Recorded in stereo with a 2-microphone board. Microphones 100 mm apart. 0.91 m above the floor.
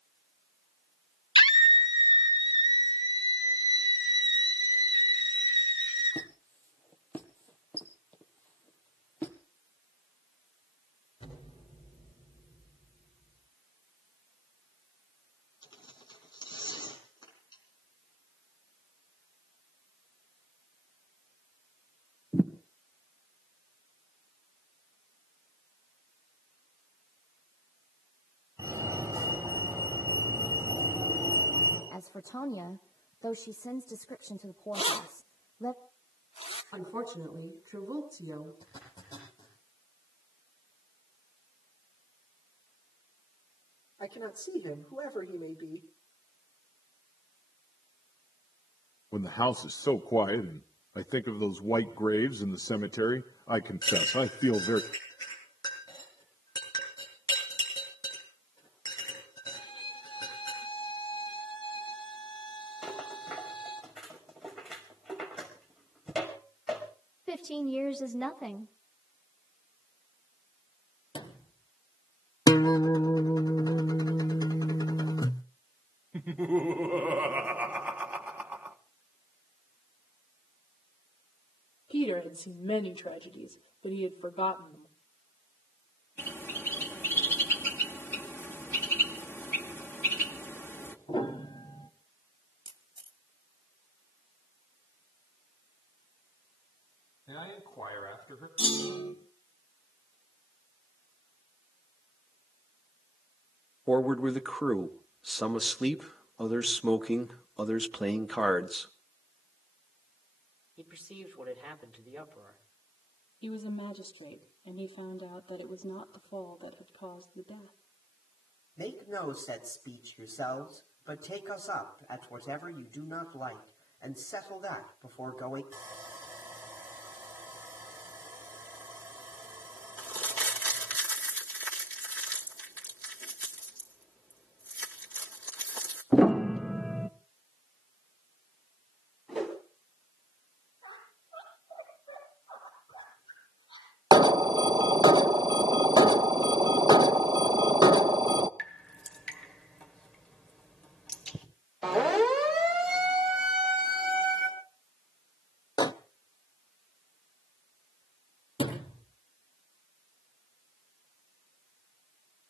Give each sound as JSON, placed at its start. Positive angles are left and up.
{"t": 1.4, "sound": "a scream", "side_deg": 55, "distance_m": 1.2}
{"t": 6.2, "sound": "a squeak", "side_deg": 15, "distance_m": 2.0}
{"t": 11.2, "sound": "an explosion", "side_deg": 80, "distance_m": 9.0}
{"t": 15.6, "sound": "tearing paper", "side_deg": 50, "distance_m": 4.5}
{"t": 22.3, "sound": "a thud", "side_deg": 15, "distance_m": 1.9}
{"t": 28.6, "sound": "a fire alarm", "side_deg": -25, "distance_m": 7.0}
{"t": 31.9, "sound": "a woman speaking", "side_deg": 35, "distance_m": 0.8}
{"t": 34.7, "sound": "keys jangling", "side_deg": 80, "distance_m": 1.3}
{"t": 36.7, "sound": "a woman speaking", "side_deg": -30, "distance_m": 5.5}
{"t": 38.6, "sound": "a zipper", "side_deg": 45, "distance_m": 9.5}
{"t": 44.0, "sound": "a man speaking", "side_deg": 45, "distance_m": 3.0}
{"t": 49.1, "sound": "a man speaking", "side_deg": 40, "distance_m": 0.6}
{"t": 53.8, "sound": "a clink", "side_deg": 45, "distance_m": 7.5}
{"t": 59.5, "sound": "a violin", "side_deg": 55, "distance_m": 1.7}
{"t": 62.8, "sound": "a rattle", "side_deg": 0, "distance_m": 5.5}
{"t": 67.3, "sound": "a woman speaking", "side_deg": 5, "distance_m": 0.9}
{"t": 71.1, "sound": "a sliding door", "side_deg": 65, "distance_m": 2.5}
{"t": 72.5, "sound": "a guitar", "side_deg": 40, "distance_m": 0.6}
{"t": 76.1, "sound": "laughter", "side_deg": -15, "distance_m": 1.3}
{"t": 81.9, "sound": "a woman speaking", "side_deg": 70, "distance_m": 2.0}
{"t": 86.2, "sound": "a bird", "side_deg": 20, "distance_m": 2.5}
{"t": 91.1, "sound": "a piano", "side_deg": 55, "distance_m": 2.0}
{"t": 92.7, "sound": "a camera shutter", "side_deg": -55, "distance_m": 1.9}
{"t": 97.3, "sound": "a man speaking", "side_deg": 40, "distance_m": 6.0}
{"t": 98.6, "sound": "a clunk", "side_deg": 75, "distance_m": 4.5}
{"t": 103.9, "sound": "a man speaking", "side_deg": 0, "distance_m": 1.2}
{"t": 110.8, "sound": "a man speaking", "side_deg": -10, "distance_m": 3.0}
{"t": 113.4, "sound": "a woman speaking", "side_deg": 65, "distance_m": 2.0}
{"t": 118.8, "sound": "a man speaking", "side_deg": 30, "distance_m": 4.0}
{"t": 125.7, "sound": "sawing", "side_deg": -20, "distance_m": 7.0}
{"t": 130.0, "sound": "crumpling", "side_deg": 15, "distance_m": 2.0}
{"t": 136.1, "sound": "a piano", "side_deg": -5, "distance_m": 0.6}
{"t": 139.3, "sound": "a whoosh", "side_deg": 0, "distance_m": 5.0}
{"t": 140.8, "sound": "a squeak", "side_deg": 60, "distance_m": 9.0}
{"t": 144.1, "sound": "an alarm", "side_deg": -45, "distance_m": 0.6}
{"t": 148.6, "sound": "dripping", "side_deg": 10, "distance_m": 1.5}
{"t": 151.8, "sound": "a siren", "side_deg": 0, "distance_m": 4.0}
{"t": 155.8, "sound": "a microwave", "side_deg": 45, "distance_m": 0.6}
{"t": 158.6, "sound": "a sliding door", "side_deg": 60, "distance_m": 4.0}